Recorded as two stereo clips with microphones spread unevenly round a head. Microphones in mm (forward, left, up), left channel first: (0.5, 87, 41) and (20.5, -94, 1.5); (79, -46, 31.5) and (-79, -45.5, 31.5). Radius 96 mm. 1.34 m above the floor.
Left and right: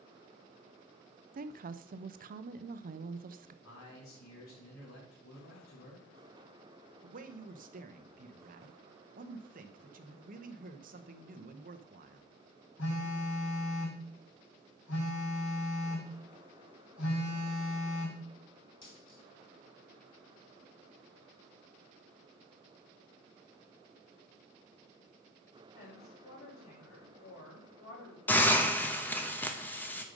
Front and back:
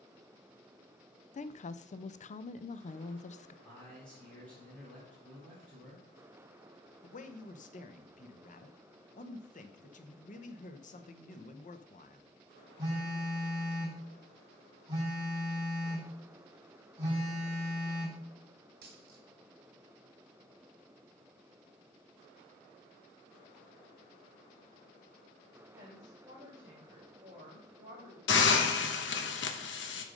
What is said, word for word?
Then custom was common in the highlands of Scotland. Eyes, ears, and inner lip move afterward. The way you were staring, Peter Rabbit, one would think that you had really heard something new and worthwhile.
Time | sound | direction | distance
1.3 | a woman speaking | 45° right | 0.5 m
3.6 | a man speaking | 85° left | 4.5 m
7.0 | a man speaking | 40° right | 1.1 m
12.8 | a phone buzzing | 110° left | 6.5 m
18.8 | a dropped coin | 150° left | 2 m
25.7 | a woman speaking | 115° left | 6 m
28.3 | a hiss | 20° left | 0.9 m